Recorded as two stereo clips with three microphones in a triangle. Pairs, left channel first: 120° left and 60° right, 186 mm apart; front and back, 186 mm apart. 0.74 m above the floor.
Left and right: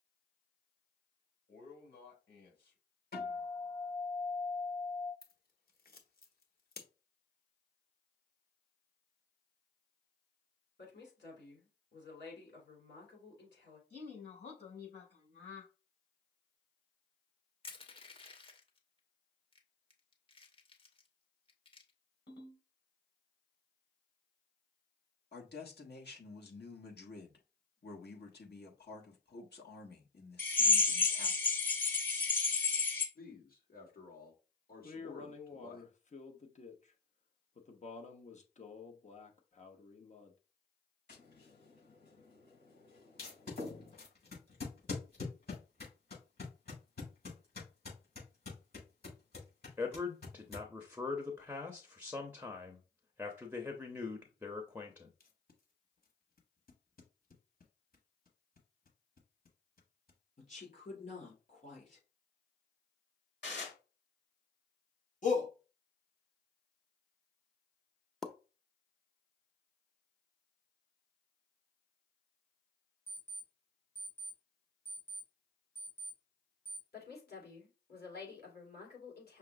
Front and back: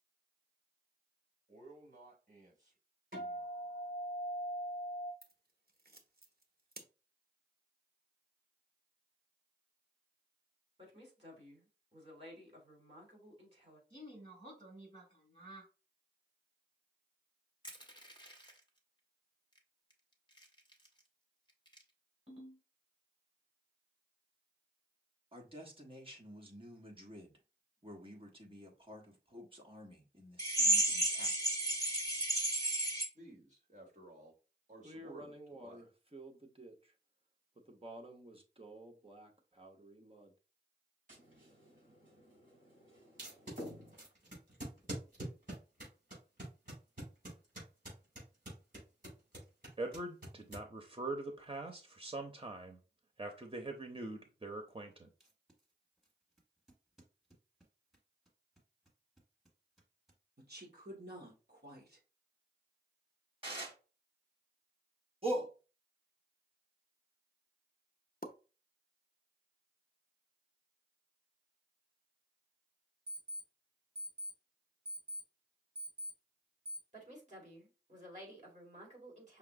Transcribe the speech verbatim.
Oil not answer. But Miss W was a lady of remarkable intelligence. Kimi no hoto ni ba ka na. Our destination was New Madrid, where we were to be a part of Pope's army in the siege and capture. These, after all, are clear running water filled the ditch, but the bottom was dull, black, powdery mud. Edward did not refer to the past for some time after they had renewed their acquaintance. But she could not quite. Oh! But Miss W was a lady of remarkable intelligence.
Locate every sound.
1.5 s a man speaking: 135° left, 3.5 m
3.1 s a guitar: 145° left, 3.5 m
5.2 s scissors: 150° left, 0.9 m
10.8 s a woman speaking: 125° left, 3 m
13.9 s a woman speaking: 140° left, 3 m
17.6 s crushing: 60° left, 0.9 m
22.3 s a ringtone: 130° left, 3 m
25.3 s a man speaking: 125° left, 1.1 m
30.4 s a drill: 50° left, 1.0 m
33.1 s a man speaking: 140° left, 1.6 m
34.8 s a man speaking: 140° left, 0.9 m
41.1 s tapping: 140° left, 3.5 m
43.2 s tape being pulled: 145° left, 3.5 m
49.8 s a man speaking: 130° right, 0.6 m
55.2 s tape being pulled: 90° left, 1.3 m
60.4 s a woman speaking: 160° left, 2.5 m
63.4 s dishes clattering: 120° left, 2 m
65.2 s a shout: 135° left, 1.2 m
68.2 s a pop: 30° left, 0.5 m
73.1 s an alarm clock: 120° left, 2.0 m
76.9 s a woman speaking: 135° left, 2 m